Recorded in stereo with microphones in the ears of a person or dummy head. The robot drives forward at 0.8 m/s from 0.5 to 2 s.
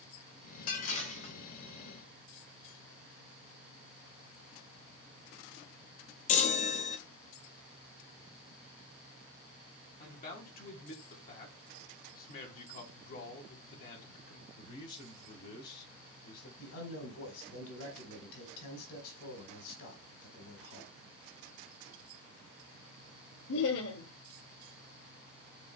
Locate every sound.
0.7 s dishes clattering: 55° left (ahead or behind), 1.1 m; by 1.4 s 40° left (ahead or behind), 1.4 m
6.3 s a chime: 45° left (ahead or behind), 0.5 m
10.0 s a man speaking: 50° left (ahead or behind), 2.0 m
14.6 s a man speaking: 60° left (ahead or behind), 1.7 m
16.6 s a man speaking: 85° left, 4.5 m
23.5 s laughter: 70° left (ahead or behind), 2.5 m